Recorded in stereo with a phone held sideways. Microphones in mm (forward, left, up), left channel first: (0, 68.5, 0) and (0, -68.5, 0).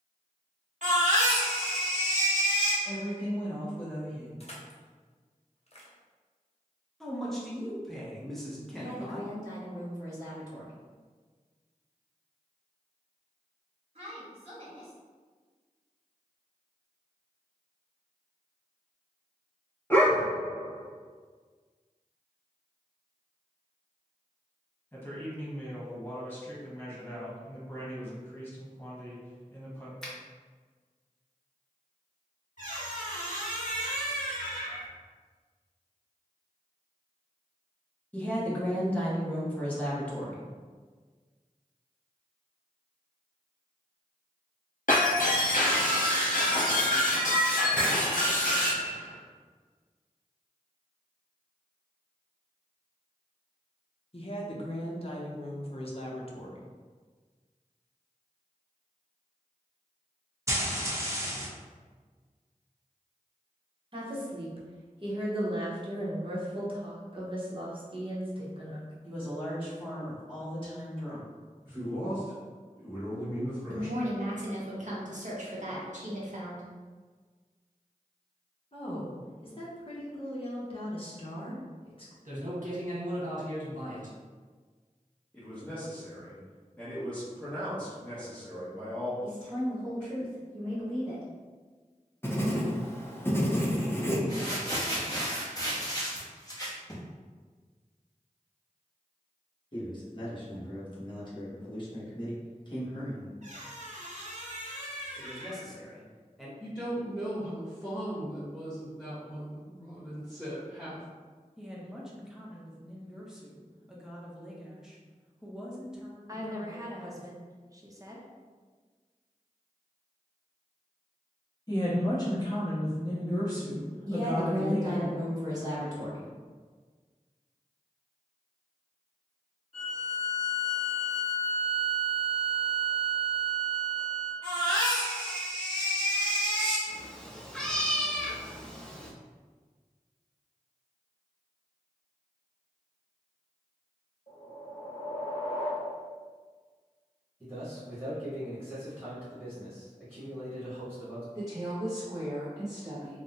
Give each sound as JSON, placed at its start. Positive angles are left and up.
{"t": 0.8, "sound": "a baby crying", "side_deg": -65, "distance_m": 1.0}
{"t": 2.9, "sound": "a woman speaking", "side_deg": 10, "distance_m": 1.6}
{"t": 4.4, "sound": "crushing", "side_deg": 45, "distance_m": 0.7}
{"t": 7.0, "sound": "a man speaking", "side_deg": 5, "distance_m": 0.6}
{"t": 8.7, "sound": "a woman speaking", "side_deg": 25, "distance_m": 1.2}
{"t": 13.9, "sound": "a woman speaking", "side_deg": -50, "distance_m": 1.0}
{"t": 19.9, "sound": "a dog barking", "side_deg": 15, "distance_m": 0.8}
{"t": 24.9, "sound": "a man speaking", "side_deg": 15, "distance_m": 0.9}
{"t": 30.0, "sound": "a finger snap", "side_deg": 5, "distance_m": 0.8}
{"t": 32.6, "sound": "a squeak", "side_deg": 70, "distance_m": 1.1}
{"t": 38.1, "sound": "a woman speaking", "side_deg": 10, "distance_m": 0.7}
{"t": 44.9, "sound": "breaking glass", "side_deg": 75, "distance_m": 0.9}
{"t": 47.7, "sound": "a hiss", "side_deg": 10, "distance_m": 1.3}
{"t": 54.1, "sound": "a woman speaking", "side_deg": 45, "distance_m": 0.5}
{"t": 60.5, "sound": "frying", "side_deg": -20, "distance_m": 0.5}
{"t": 63.9, "sound": "a woman speaking", "side_deg": -40, "distance_m": 0.8}
{"t": 69.0, "sound": "a woman speaking", "side_deg": 40, "distance_m": 1.7}
{"t": 71.7, "sound": "a man speaking", "side_deg": 30, "distance_m": 1.5}
{"t": 73.7, "sound": "a woman speaking", "side_deg": -60, "distance_m": 0.9}
{"t": 78.7, "sound": "a woman speaking", "side_deg": 40, "distance_m": 0.9}
{"t": 82.2, "sound": "a man speaking", "side_deg": -70, "distance_m": 1.3}
{"t": 85.3, "sound": "a man speaking", "side_deg": 10, "distance_m": 0.7}
{"t": 89.2, "sound": "a woman speaking", "side_deg": 15, "distance_m": 1.5}
{"t": 92.2, "sound": "writing", "side_deg": 15, "distance_m": 0.5}
{"t": 94.3, "sound": "crumpling", "side_deg": 25, "distance_m": 0.8}
{"t": 99.7, "sound": "a man speaking", "side_deg": 35, "distance_m": 1.2}
{"t": 103.4, "sound": "a squeak", "side_deg": -60, "distance_m": 0.7}
{"t": 105.2, "sound": "a man speaking", "side_deg": 0, "distance_m": 0.8}
{"t": 106.6, "sound": "a woman speaking", "side_deg": 5, "distance_m": 0.8}
{"t": 111.6, "sound": "a woman speaking", "side_deg": -5, "distance_m": 0.7}
{"t": 116.3, "sound": "a woman speaking", "side_deg": -25, "distance_m": 0.6}
{"t": 121.7, "sound": "a woman speaking", "side_deg": 30, "distance_m": 1.1}
{"t": 124.1, "sound": "a woman speaking", "side_deg": -30, "distance_m": 1.2}
{"t": 129.7, "sound": "a violin", "side_deg": 40, "distance_m": 1.3}
{"t": 134.4, "sound": "a baby crying", "side_deg": 30, "distance_m": 1.3}
{"t": 136.9, "sound": "a cat meowing", "side_deg": 5, "distance_m": 0.5}
{"t": 144.3, "sound": "a whoosh", "side_deg": 40, "distance_m": 1.5}
{"t": 147.4, "sound": "a man speaking", "side_deg": 5, "distance_m": 1.5}
{"t": 151.3, "sound": "a woman speaking", "side_deg": -25, "distance_m": 0.8}